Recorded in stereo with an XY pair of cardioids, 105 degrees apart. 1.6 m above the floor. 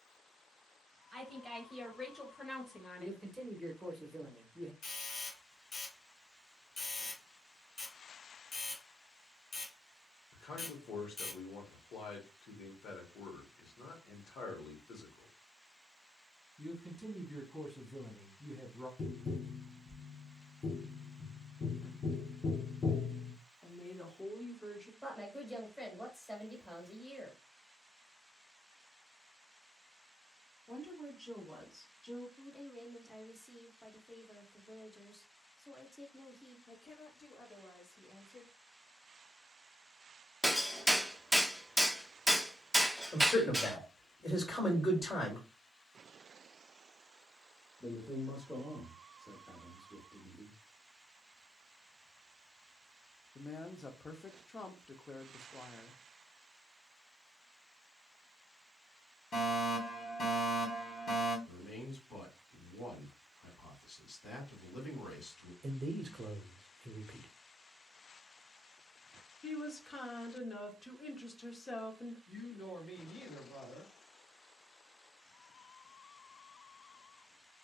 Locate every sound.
1.1 s a woman speaking: 5° right, 1.7 m; by 3.2 s 45° left, 1.1 m
3.0 s a man speaking: 5° right, 1.1 m
4.8 s a doorbell: 55° left, 1.7 m
10.3 s a man speaking: 65° left, 1.1 m
16.6 s a man speaking: 5° right, 1.7 m
19.0 s tapping: 30° left, 0.8 m
23.6 s a woman speaking: 20° left, 1.2 m
25.0 s a woman speaking: 5° left, 1.5 m
30.7 s a woman speaking: 20° left, 1.1 m
32.4 s a woman speaking: 5° left, 0.8 m
36.7 s a woman speaking: 45° left, 1.3 m
40.4 s hammering: straight ahead, 0.6 m
43.1 s a man speaking: 40° left, 1.6 m
47.8 s a man speaking: 15° left, 1.2 m
53.4 s a man speaking: 30° left, 0.7 m
59.3 s a fire alarm: 55° left, 1.8 m
61.5 s a man speaking: 40° left, 1.8 m
65.6 s a man speaking: 40° right, 0.7 m
69.4 s a woman speaking: 35° left, 0.8 m
72.3 s a woman speaking: 40° left, 1.8 m